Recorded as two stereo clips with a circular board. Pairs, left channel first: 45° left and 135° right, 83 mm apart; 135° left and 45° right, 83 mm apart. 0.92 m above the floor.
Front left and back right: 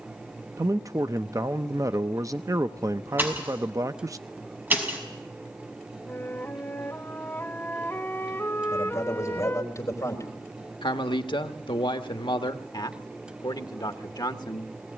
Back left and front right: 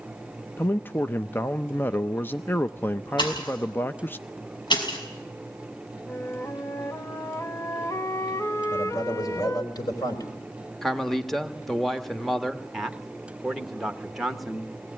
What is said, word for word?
Coming toward him down the meadow was an aeroplane piloted by the Black Lieutenant. But her brother was well up to the front. Carmelita, the wife and mother, at, according to Doctor Johnson,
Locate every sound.
0.6 s a man speaking: 165° right, 0.5 m
3.2 s a pop: 160° left, 5.5 m
6.1 s a flute: 100° left, 0.9 m
8.7 s a man speaking: 95° left, 4 m
10.8 s a man speaking: 50° left, 1.2 m
12.7 s a man speaking: 45° left, 1.1 m